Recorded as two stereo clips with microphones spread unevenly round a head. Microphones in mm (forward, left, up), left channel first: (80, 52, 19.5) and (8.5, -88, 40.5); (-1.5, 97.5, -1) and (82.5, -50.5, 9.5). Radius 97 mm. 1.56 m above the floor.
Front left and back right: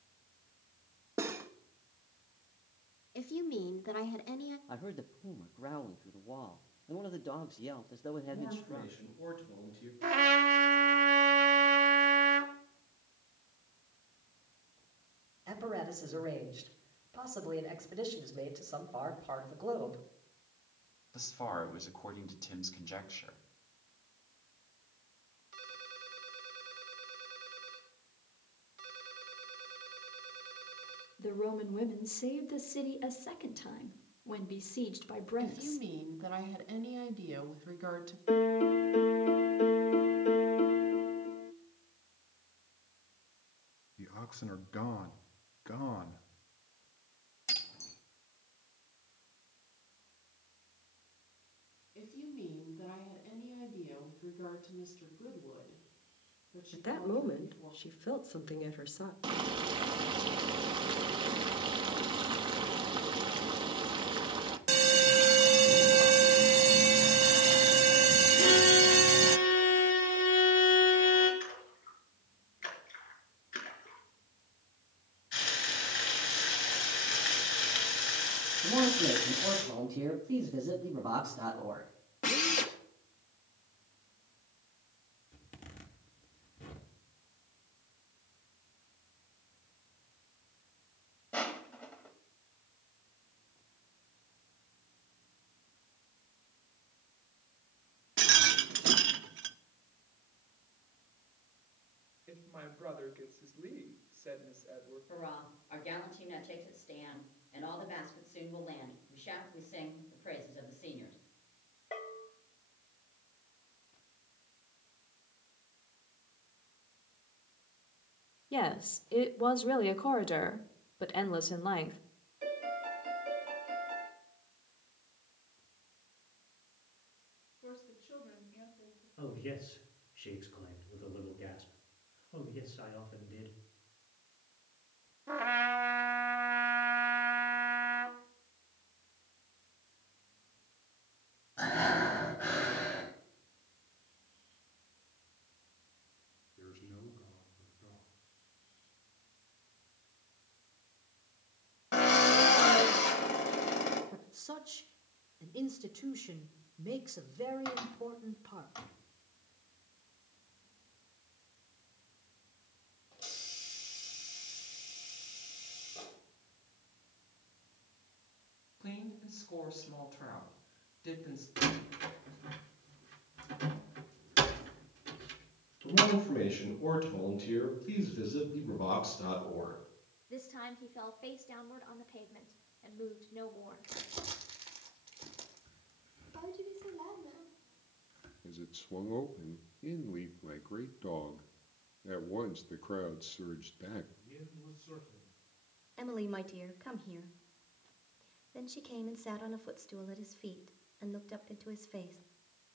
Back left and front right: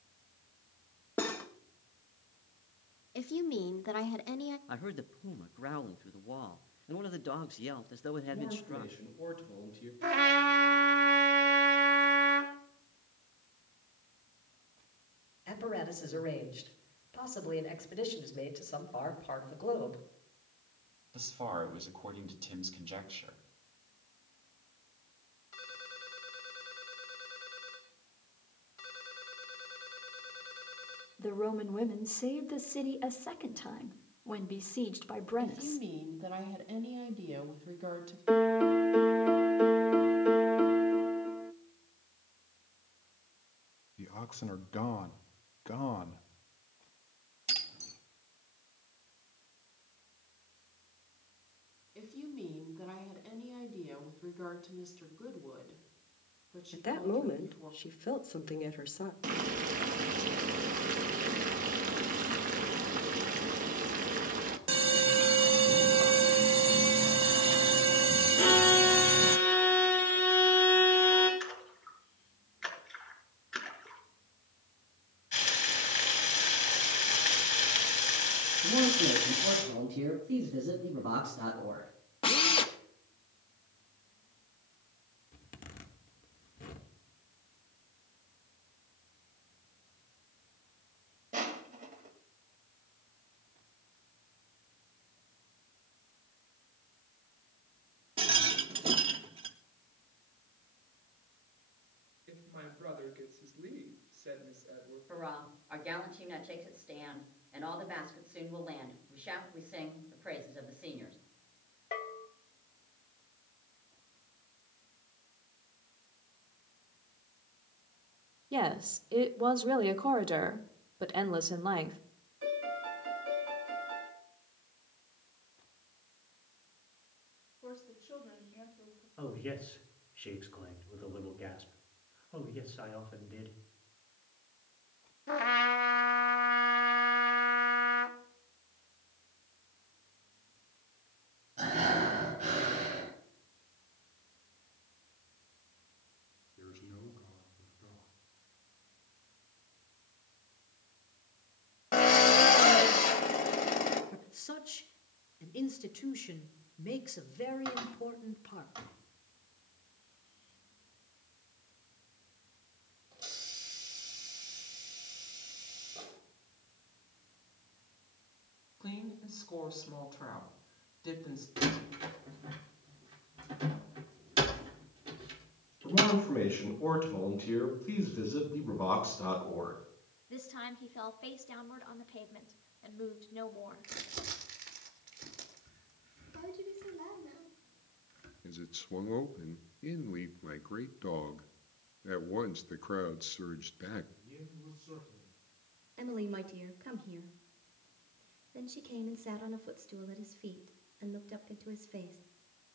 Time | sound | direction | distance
1.2 | cutlery clinking | 165° right | 0.9 m
3.1 | a woman speaking | 95° left | 0.7 m
4.7 | a man speaking | 135° left | 0.6 m
8.3 | a man speaking | 80° left | 6.5 m
10.0 | a trumpet | 90° right | 2.5 m
15.5 | a man speaking | 175° left | 3 m
21.1 | a man speaking | 5° right | 3 m
25.5 | a ringtone | 165° right | 4.5 m
31.2 | a woman speaking | 40° left | 1.9 m
35.4 | a woman speaking | 120° right | 2.0 m
38.3 | a piano | 20° left | 0.6 m
44.0 | a man speaking | 70° left | 0.6 m
47.5 | breaking glass | 10° right | 9 m
52.0 | a woman speaking | 30° left | 4.5 m
56.7 | a woman speaking | 80° left | 1.5 m
59.2 | boiling | 75° right | 1.0 m
64.7 | an alarm | 100° right | 0.7 m
68.4 | a violin | 45° left | 5 m
71.4 | a splash | 30° left | 5 m
75.3 | frying | 75° left | 7.5 m
78.6 | a man speaking | 50° right | 3.5 m
82.2 | a drill | 80° left | 1.1 m
85.3 | a zipper | 110° left | 1.5 m
91.3 | crushing | 15° right | 2.5 m
98.2 | a rattle | 125° right | 0.6 m
102.3 | a woman speaking | 40° right | 8.5 m
105.1 | a woman speaking | 20° left | 8 m
111.9 | a bell | 115° left | 1.5 m
118.5 | a woman speaking | 5° left | 1.2 m
122.4 | a piano | 75° right | 3.5 m
127.6 | a woman speaking | 50° left | 8.5 m
129.2 | a man speaking | 40° left | 6.5 m
135.3 | a trumpet | 165° left | 1.1 m
141.6 | breathing | 15° right | 6.5 m
146.6 | a man speaking | 95° left | 4 m
151.9 | a drill | 80° left | 2 m
154.1 | a man speaking | 175° left | 1.2 m
157.7 | a cupboard door | 5° left | 2.5 m
163.1 | a hiss | 5° left | 4.5 m
168.8 | a woman speaking | 55° left | 6.5 m
171.6 | a door slam | 125° right | 2 m
175.8 | a man speaking | 45° left | 6.5 m
180.3 | a woman speaking | 115° left | 1.6 m
183.8 | crumpling | 65° right | 3 m
188.4 | a man speaking | 125° left | 0.8 m
194.2 | a man speaking | straight ahead | 7.5 m
196.0 | a woman speaking | 25° right | 1.3 m